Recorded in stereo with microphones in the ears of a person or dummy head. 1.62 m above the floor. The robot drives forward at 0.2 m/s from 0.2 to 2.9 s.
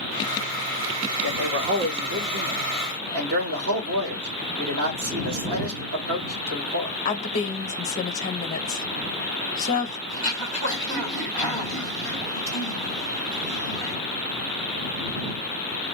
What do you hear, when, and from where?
1.2 s a man speaking: 50° right (ahead or behind), 1.3 m; by 7.0 s 45° right (ahead or behind), 1.5 m
7.0 s a woman speaking: 35° left (ahead or behind), 0.7 m
10.1 s throat clearing: 35° right (ahead or behind), 3.5 m